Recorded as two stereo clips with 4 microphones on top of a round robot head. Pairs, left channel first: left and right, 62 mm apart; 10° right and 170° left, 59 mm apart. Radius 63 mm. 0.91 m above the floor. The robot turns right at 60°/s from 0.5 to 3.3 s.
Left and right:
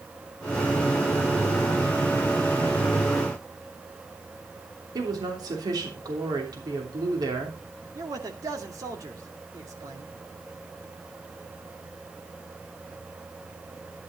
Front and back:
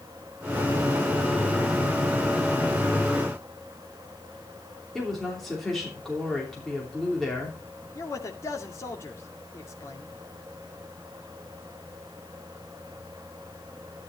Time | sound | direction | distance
5.0 | a woman speaking | 95° right | 3 m
8.0 | a man speaking | 55° right | 2 m